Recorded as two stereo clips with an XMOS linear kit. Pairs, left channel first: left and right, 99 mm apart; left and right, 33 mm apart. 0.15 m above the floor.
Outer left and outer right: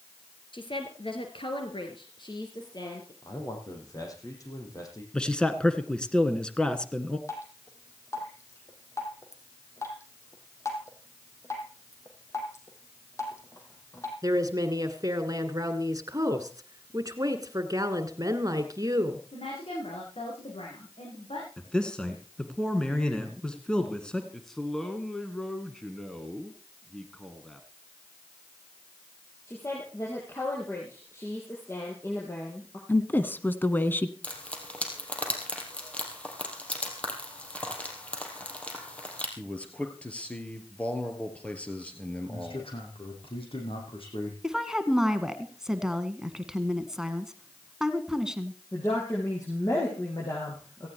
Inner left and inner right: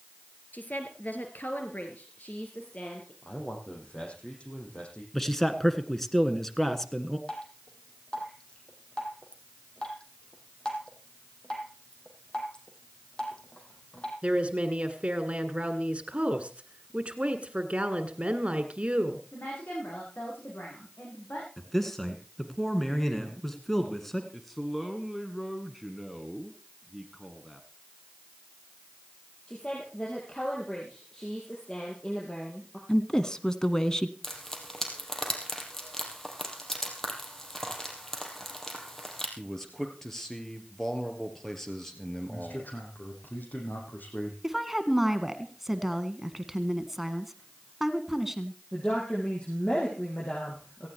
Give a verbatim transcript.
She said that at Cowan Bridge, she used to stand... I want the vestry to investigate... But she sat perfectly still in his grasp and... Oh. There is many a fair land round these coasts, which waits for gallant men like you. The magic umbrella fell to the ground, and but... At this sight, the poor marionette was filled with such... It's a lonely road, you know, he called out. She said that at Cowan Bridge, she used to stand in the burn. And this was the way she... He was quick to see vulnerable places in them all. Mister Trapper, please do not persuade... If I had my way, said Dolly after ten minutes' silence, I would punish him. The doctor means medically, madame.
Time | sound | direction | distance
0.5 | a woman speaking | 55° left (ahead or behind) | 3 m
3.2 | a man speaking | 35° left (ahead or behind) | 6.5 m
5.1 | a man speaking | 10° left (ahead or behind) | 1.6 m
7.3 | dripping | 30° left (ahead or behind) | 4 m
14.2 | a woman speaking | 35° right (ahead or behind) | 1.7 m
19.3 | a woman speaking | 75° left (ahead or behind) | 9.5 m
21.6 | a man speaking | 10° left (ahead or behind) | 2 m
24.3 | a man speaking | 5° left (ahead or behind) | 1.5 m
29.5 | a woman speaking | 30° left (ahead or behind) | 4.5 m
32.9 | a woman speaking | 20° left (ahead or behind) | 1.1 m
34.2 | frying | 15° left (ahead or behind) | 4 m
39.4 | a man speaking | 15° left (ahead or behind) | 3 m
42.3 | a man speaking | 65° left (ahead or behind) | 6.5 m
44.4 | a woman speaking | 5° right (ahead or behind) | 1.5 m
48.7 | a woman speaking | 35° left (ahead or behind) | 6 m